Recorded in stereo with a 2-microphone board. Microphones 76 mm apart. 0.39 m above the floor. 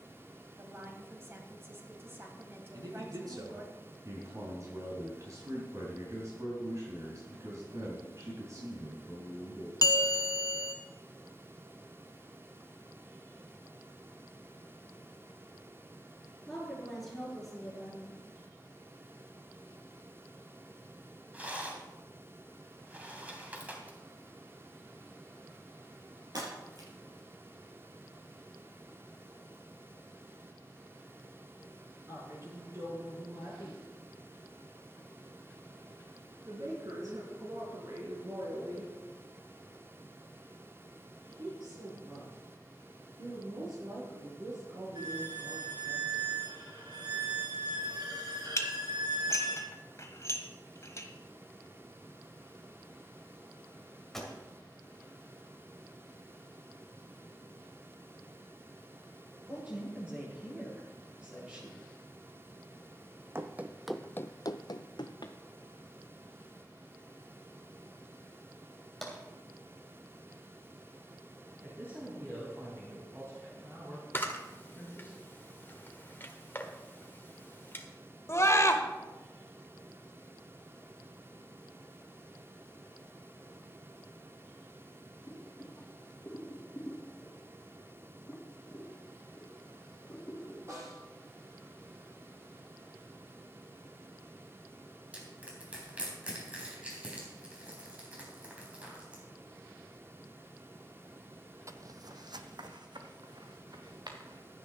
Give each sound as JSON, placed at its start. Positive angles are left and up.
{"t": 0.6, "sound": "a woman speaking", "side_deg": -35, "distance_m": 2.5}
{"t": 2.7, "sound": "a man speaking", "side_deg": -55, "distance_m": 4.0}
{"t": 4.0, "sound": "a man speaking", "side_deg": -40, "distance_m": 3.0}
{"t": 9.8, "sound": "a bell", "side_deg": 55, "distance_m": 0.9}
{"t": 16.5, "sound": "a woman speaking", "side_deg": 0, "distance_m": 6.5}
{"t": 21.3, "sound": "a rattle", "side_deg": -20, "distance_m": 2.5}
{"t": 26.4, "sound": "breaking glass", "side_deg": -65, "distance_m": 6.0}
{"t": 32.1, "sound": "a woman speaking", "side_deg": -40, "distance_m": 7.0}
{"t": 36.5, "sound": "a woman speaking", "side_deg": -55, "distance_m": 4.5}
{"t": 41.3, "sound": "a woman speaking", "side_deg": -70, "distance_m": 7.5}
{"t": 45.0, "sound": "a violin", "side_deg": -65, "distance_m": 3.5}
{"t": 48.6, "sound": "dishes clattering", "side_deg": 40, "distance_m": 1.3}
{"t": 54.1, "sound": "a pop", "side_deg": 5, "distance_m": 2.0}
{"t": 59.5, "sound": "a woman speaking", "side_deg": -15, "distance_m": 7.0}
{"t": 63.4, "sound": "running footsteps", "side_deg": -30, "distance_m": 1.0}
{"t": 69.0, "sound": "tapping", "side_deg": 5, "distance_m": 2.5}
{"t": 71.6, "sound": "a man speaking", "side_deg": -35, "distance_m": 3.0}
{"t": 74.1, "sound": "a camera shutter", "side_deg": 30, "distance_m": 1.4}
{"t": 78.3, "sound": "a scream", "side_deg": 40, "distance_m": 1.4}
{"t": 85.3, "sound": "boiling", "side_deg": 10, "distance_m": 2.0}
{"t": 90.7, "sound": "a snare drum", "side_deg": -40, "distance_m": 7.0}
{"t": 95.1, "sound": "crushing", "side_deg": -15, "distance_m": 3.5}
{"t": 101.7, "sound": "footsteps", "side_deg": -45, "distance_m": 0.6}